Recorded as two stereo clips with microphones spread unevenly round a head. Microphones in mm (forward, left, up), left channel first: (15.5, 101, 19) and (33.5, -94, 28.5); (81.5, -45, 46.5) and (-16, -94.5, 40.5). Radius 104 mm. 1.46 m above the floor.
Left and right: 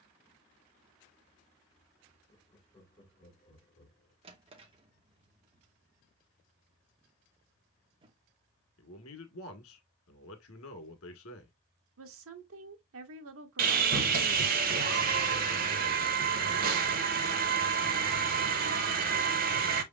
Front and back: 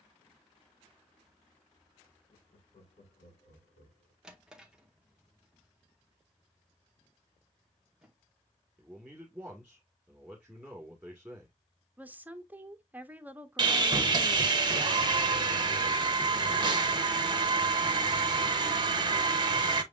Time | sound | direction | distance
2.3 | laughter | 25° left | 2.0 m
4.2 | a drawer | 70° right | 0.7 m
8.8 | a man speaking | 125° left | 1.4 m
12.0 | a woman speaking | 80° right | 1.0 m
13.6 | sawing | 115° right | 0.7 m